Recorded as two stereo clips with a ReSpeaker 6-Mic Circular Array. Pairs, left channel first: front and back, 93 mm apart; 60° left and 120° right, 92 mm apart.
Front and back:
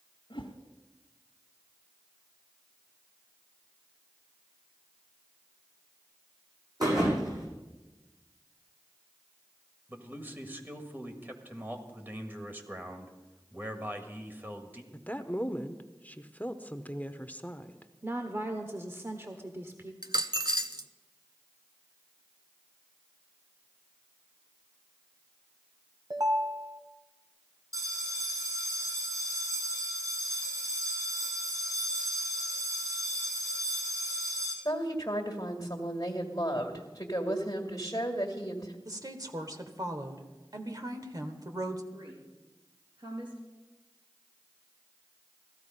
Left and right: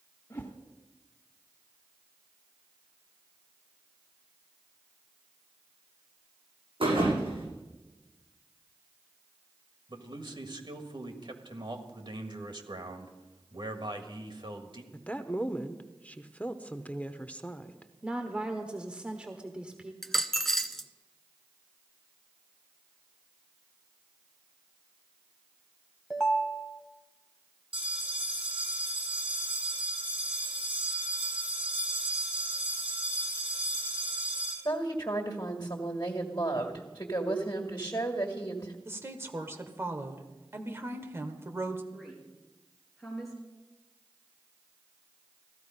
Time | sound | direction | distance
0.3 | a whoosh | straight ahead | 1.7 m
6.8 | a thud | 135° right | 6 m
9.9 | a man speaking | 115° right | 1.6 m
14.9 | a woman speaking | 20° left | 0.7 m
18.0 | a woman speaking | 175° left | 1.0 m
20.0 | a dropped coin | 145° left | 0.7 m
26.1 | a ringtone | 140° left | 2.0 m
27.7 | a bell | 130° right | 3.5 m
34.6 | a woman speaking | 40° left | 1.9 m
38.9 | a woman speaking | 170° right | 1.4 m
41.9 | a woman speaking | 150° left | 6.5 m